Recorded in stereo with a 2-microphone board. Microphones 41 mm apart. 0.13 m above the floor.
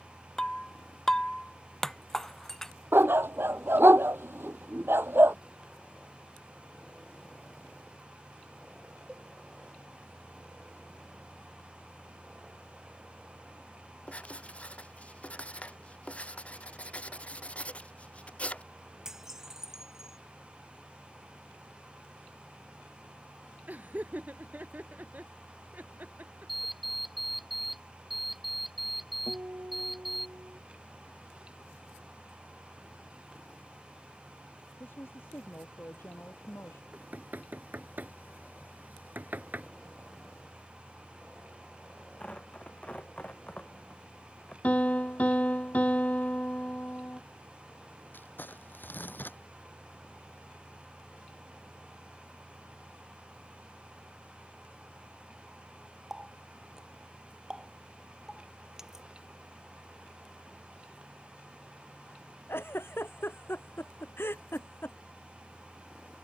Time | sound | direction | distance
0.4 | breaking glass | 10° left (ahead or behind) | ?
2.9 | a dog barking | 75° right (ahead or behind) | ?
9.1 | a cowbell | 30° right (ahead or behind) | ?
14.1 | writing | 35° left (ahead or behind) | ?
19.1 | dishes clattering | 15° right (ahead or behind) | ?
23.7 | laughter | 50° right (ahead or behind) | ?
26.5 | an alarm clock | centre (ahead or behind) | ?
29.3 | a guitar | 75° right (ahead or behind) | ?
34.8 | a woman speaking | 70° left (ahead or behind) | ?
36.9 | knocking | 55° right (ahead or behind) | ?
42.2 | tearing paper | 30° left (ahead or behind) | ?
44.6 | a piano | 40° left (ahead or behind) | ?
48.1 | crumpling | 55° left (ahead or behind) | ?
56.1 | a running tap | 15° right (ahead or behind) | ?
62.5 | a giggle | 80° left | ?